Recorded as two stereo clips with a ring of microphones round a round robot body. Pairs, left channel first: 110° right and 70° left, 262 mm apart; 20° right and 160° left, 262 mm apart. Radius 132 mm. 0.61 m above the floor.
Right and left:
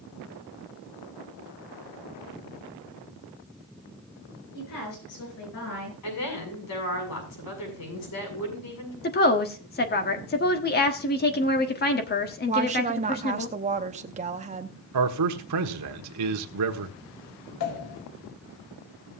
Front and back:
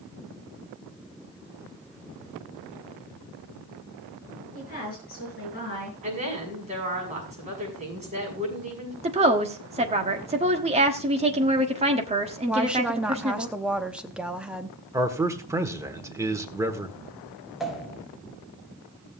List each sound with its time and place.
4.5 s a woman speaking: 85° right, 8.5 m; by 5.9 s 75° right, 8.5 m
6.0 s a woman speaking: 140° right, 6.5 m
9.0 s a woman speaking: 145° right, 1.4 m
12.5 s a woman speaking: 75° left, 0.7 m
14.9 s a man speaking: 80° left, 1.3 m
17.6 s a pop: 115° right, 1.8 m